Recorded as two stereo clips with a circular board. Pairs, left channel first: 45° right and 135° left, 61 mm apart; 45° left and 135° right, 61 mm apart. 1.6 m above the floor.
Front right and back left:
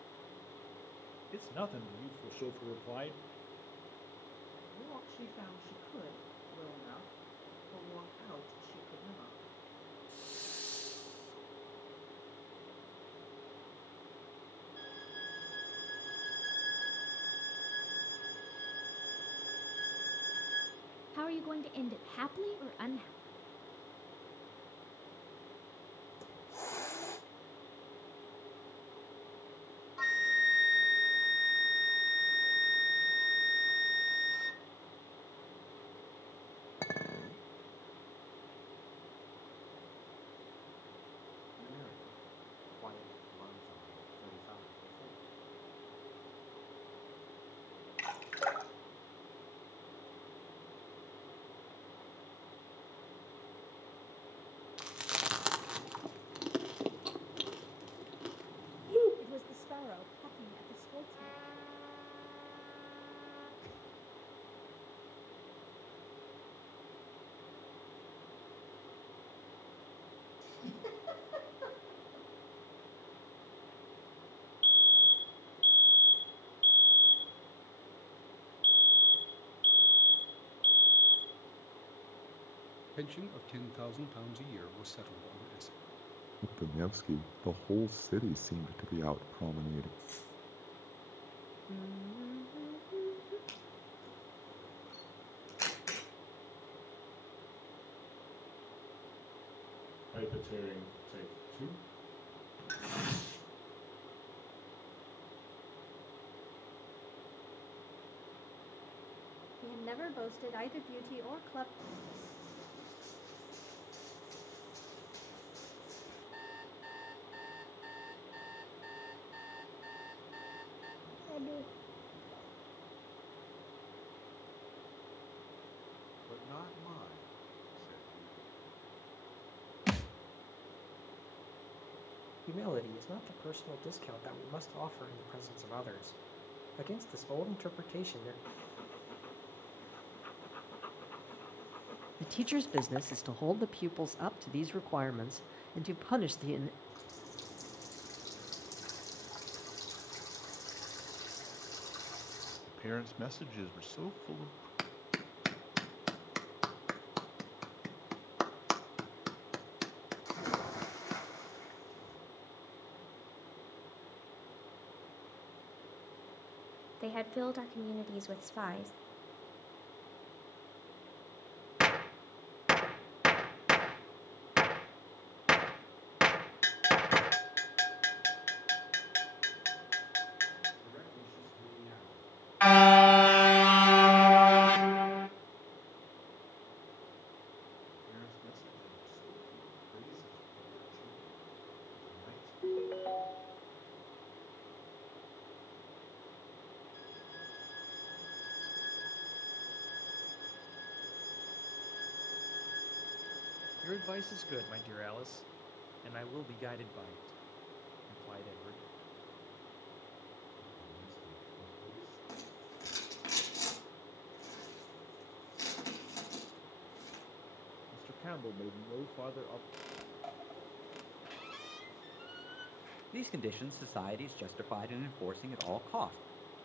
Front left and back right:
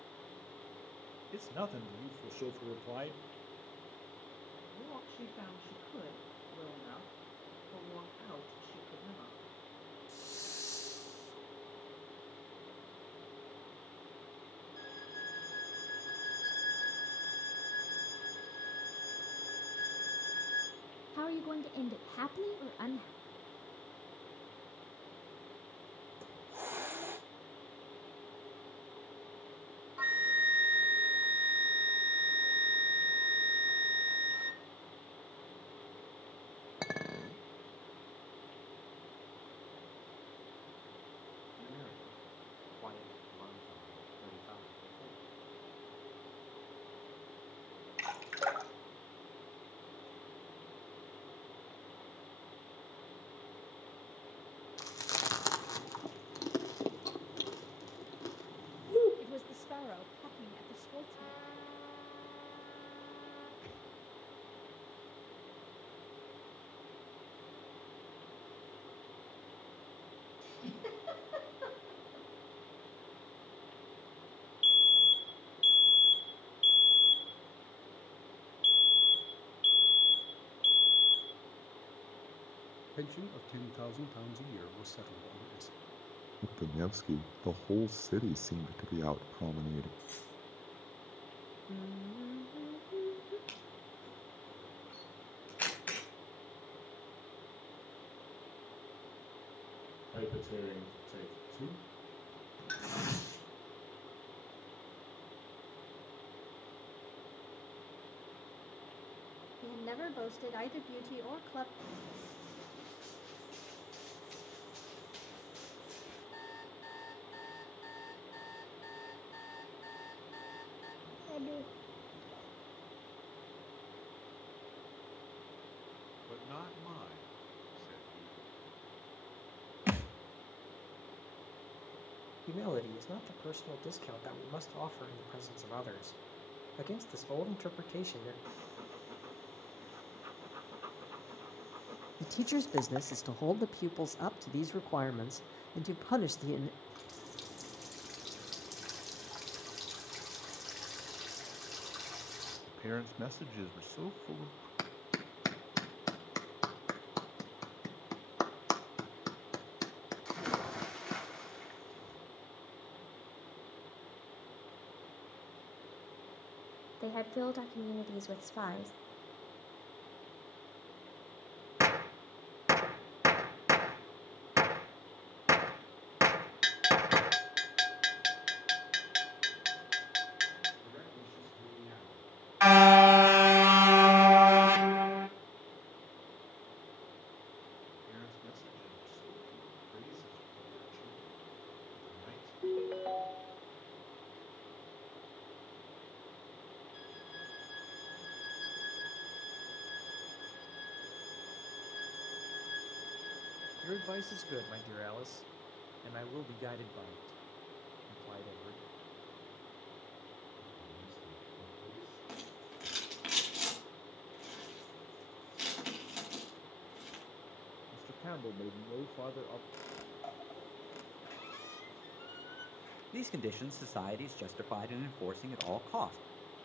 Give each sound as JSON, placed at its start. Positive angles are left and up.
{"t": 1.3, "sound": "a man speaking", "azimuth_deg": -100, "distance_m": 1.5}
{"t": 4.7, "sound": "a woman speaking", "azimuth_deg": -10, "distance_m": 2.5}
{"t": 10.1, "sound": "a hiss", "azimuth_deg": 15, "distance_m": 2.5}
{"t": 14.8, "sound": "a violin", "azimuth_deg": 10, "distance_m": 3.0}
{"t": 21.1, "sound": "a woman speaking", "azimuth_deg": 30, "distance_m": 0.7}
{"t": 26.1, "sound": "a hiss", "azimuth_deg": -85, "distance_m": 0.8}
{"t": 30.0, "sound": "a flute", "azimuth_deg": -145, "distance_m": 0.7}
{"t": 36.8, "sound": "a clink", "azimuth_deg": -65, "distance_m": 1.0}
{"t": 41.6, "sound": "a man speaking", "azimuth_deg": -20, "distance_m": 1.9}
{"t": 48.0, "sound": "dripping", "azimuth_deg": -95, "distance_m": 3.0}
{"t": 54.8, "sound": "chewing", "azimuth_deg": 60, "distance_m": 1.3}
{"t": 59.2, "sound": "a woman speaking", "azimuth_deg": 135, "distance_m": 0.5}
{"t": 61.1, "sound": "a trumpet", "azimuth_deg": 50, "distance_m": 4.0}
{"t": 63.6, "sound": "a thud", "azimuth_deg": -30, "distance_m": 10.0}
{"t": 70.4, "sound": "a giggle", "azimuth_deg": -30, "distance_m": 7.5}
{"t": 74.6, "sound": "a fire alarm", "azimuth_deg": -70, "distance_m": 1.0}
{"t": 83.0, "sound": "a man speaking", "azimuth_deg": 55, "distance_m": 0.8}
{"t": 86.4, "sound": "a man speaking", "azimuth_deg": -175, "distance_m": 0.5}
{"t": 90.0, "sound": "cutlery clinking", "azimuth_deg": 0, "distance_m": 1.1}
{"t": 91.7, "sound": "singing", "azimuth_deg": 5, "distance_m": 1.2}
{"t": 93.5, "sound": "a camera shutter", "azimuth_deg": -15, "distance_m": 5.5}
{"t": 100.1, "sound": "tearing paper", "azimuth_deg": 15, "distance_m": 5.5}
{"t": 102.7, "sound": "a clink", "azimuth_deg": -10, "distance_m": 1.4}
{"t": 109.6, "sound": "a woman speaking", "azimuth_deg": 5, "distance_m": 1.4}
{"t": 111.8, "sound": "running footsteps", "azimuth_deg": -30, "distance_m": 9.5}
{"t": 116.3, "sound": "an alarm clock", "azimuth_deg": 65, "distance_m": 3.0}
{"t": 121.0, "sound": "a child speaking", "azimuth_deg": -25, "distance_m": 0.6}
{"t": 126.3, "sound": "a man speaking", "azimuth_deg": -40, "distance_m": 1.2}
{"t": 129.9, "sound": "a thud", "azimuth_deg": -130, "distance_m": 1.1}
{"t": 132.5, "sound": "a man speaking", "azimuth_deg": 5, "distance_m": 1.4}
{"t": 138.4, "sound": "breathing", "azimuth_deg": -100, "distance_m": 0.6}
{"t": 142.2, "sound": "a man speaking", "azimuth_deg": 65, "distance_m": 0.7}
{"t": 146.9, "sound": "a running tap", "azimuth_deg": -50, "distance_m": 3.5}
{"t": 152.7, "sound": "a man speaking", "azimuth_deg": -115, "distance_m": 0.5}
{"t": 154.8, "sound": "a clap", "azimuth_deg": 50, "distance_m": 1.2}
{"t": 160.2, "sound": "a splash", "azimuth_deg": -35, "distance_m": 3.0}
{"t": 167.0, "sound": "a woman speaking", "azimuth_deg": 55, "distance_m": 1.1}
{"t": 171.8, "sound": "a gunshot", "azimuth_deg": -150, "distance_m": 0.9}
{"t": 176.6, "sound": "a bell", "azimuth_deg": -60, "distance_m": 0.8}
{"t": 180.8, "sound": "a man speaking", "azimuth_deg": -85, "distance_m": 3.5}
{"t": 182.6, "sound": "a car horn", "azimuth_deg": -100, "distance_m": 2.5}
{"t": 187.9, "sound": "a man speaking", "azimuth_deg": -50, "distance_m": 4.5}
{"t": 192.6, "sound": "a ringtone", "azimuth_deg": -75, "distance_m": 0.6}
{"t": 196.9, "sound": "a violin", "azimuth_deg": -60, "distance_m": 2.5}
{"t": 203.8, "sound": "a man speaking", "azimuth_deg": -125, "distance_m": 0.9}
{"t": 210.6, "sound": "a man speaking", "azimuth_deg": -60, "distance_m": 8.0}
{"t": 212.3, "sound": "a rattle", "azimuth_deg": -50, "distance_m": 8.0}
{"t": 217.9, "sound": "a man speaking", "azimuth_deg": 30, "distance_m": 0.7}
{"t": 219.7, "sound": "a squeak", "azimuth_deg": 55, "distance_m": 1.6}
{"t": 223.1, "sound": "a man speaking", "azimuth_deg": -175, "distance_m": 0.9}
{"t": 225.6, "sound": "a camera shutter", "azimuth_deg": 110, "distance_m": 1.8}